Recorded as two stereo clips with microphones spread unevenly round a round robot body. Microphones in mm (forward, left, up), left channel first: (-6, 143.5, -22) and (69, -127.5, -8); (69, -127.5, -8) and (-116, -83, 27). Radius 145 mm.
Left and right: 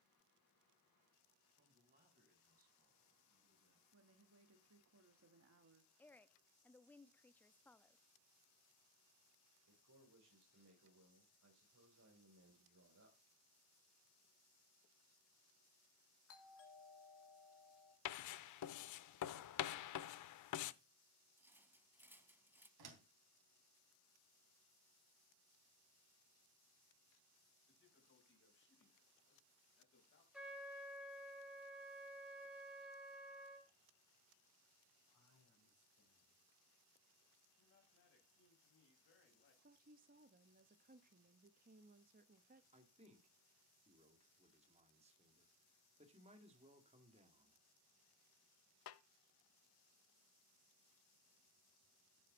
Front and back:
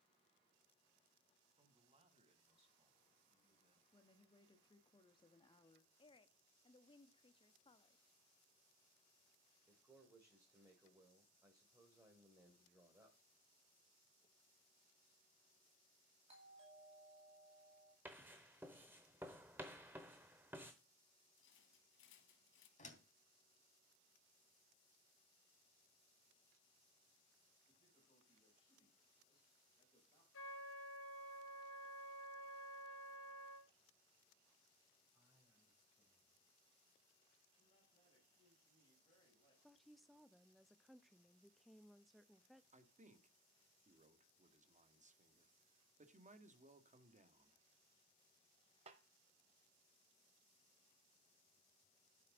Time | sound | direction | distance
1.6 | a man speaking | 135° right | 4.5 m
3.9 | a woman speaking | 60° right | 1.5 m
6.0 | a woman speaking | 25° left | 0.6 m
9.7 | a man speaking | 120° right | 2.5 m
16.3 | a doorbell | 100° left | 2.5 m
18.1 | writing | 85° left | 0.6 m
21.4 | a rattle | 5° left | 0.9 m
22.8 | a door slam | 60° right | 3 m
27.6 | a man speaking | 60° left | 4.5 m
30.3 | a trumpet | 15° left | 3 m
35.1 | a man speaking | 85° left | 4.5 m
37.6 | a man speaking | 60° left | 5.5 m
39.6 | a woman speaking | 80° right | 0.5 m
42.7 | a man speaking | 145° right | 1.7 m
48.9 | a snare drum | 125° left | 0.6 m